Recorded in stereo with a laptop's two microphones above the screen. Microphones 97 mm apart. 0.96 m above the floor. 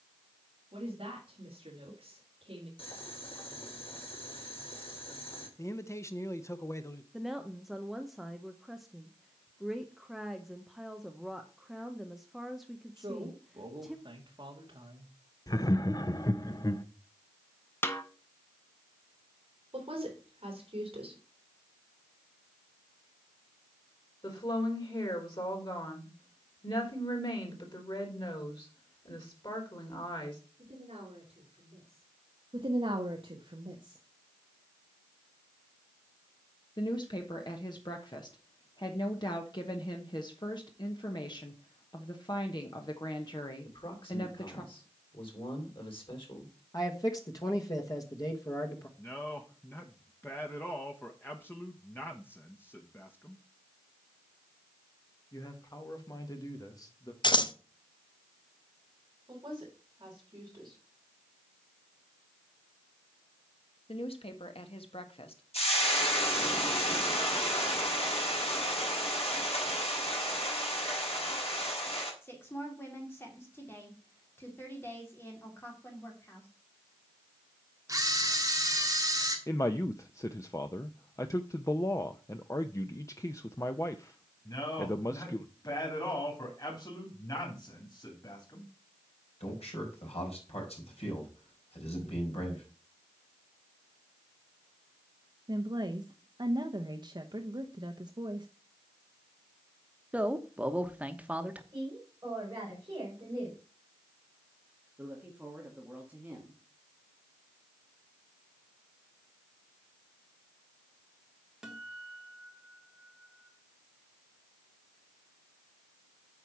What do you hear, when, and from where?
0.7 s a woman speaking: 60° right (ahead or behind), 2.5 m
2.8 s boiling: 60° left (ahead or behind), 3 m
5.6 s a man speaking: 30° left (ahead or behind), 0.9 m
7.1 s a woman speaking: centre (ahead or behind), 0.6 m
13.0 s a man speaking: 50° right (ahead or behind), 2.5 m
15.5 s laughter: 35° left (ahead or behind), 0.7 m
17.8 s a snare drum: 20° left (ahead or behind), 0.8 m
19.7 s a woman speaking: 65° right (ahead or behind), 4 m
24.2 s a woman speaking: 50° left (ahead or behind), 3.5 m
30.6 s a woman speaking: 75° right (ahead or behind), 4 m
32.5 s a woman speaking: 60° right (ahead or behind), 1.0 m
36.8 s a woman speaking: 45° left (ahead or behind), 1.1 m
43.6 s a man speaking: 55° left (ahead or behind), 3.5 m
46.7 s a man speaking: 35° left (ahead or behind), 1.3 m
49.0 s a man speaking: 20° left (ahead or behind), 1.0 m
55.3 s a man speaking: 35° left (ahead or behind), 1.3 m
57.2 s scissors: 50° left (ahead or behind), 0.5 m
59.3 s a woman speaking: 35° right (ahead or behind), 4.5 m
63.9 s a woman speaking: 65° left (ahead or behind), 1.2 m
65.5 s frying: 75° left (ahead or behind), 4 m
72.2 s a woman speaking: 25° left (ahead or behind), 2.5 m
77.9 s a camera shutter: 35° right (ahead or behind), 1.2 m
79.5 s a man speaking: 30° left (ahead or behind), 0.5 m
84.5 s a man speaking: 40° left (ahead or behind), 3 m
89.4 s a man speaking: 85° left, 4.5 m
95.5 s a woman speaking: 45° right (ahead or behind), 0.8 m
100.1 s a man speaking: 15° right (ahead or behind), 1.1 m
101.7 s a woman speaking: 35° right (ahead or behind), 4.5 m
105.0 s a woman speaking: 15° right (ahead or behind), 1.6 m
111.6 s a guitar: 5° right (ahead or behind), 1.3 m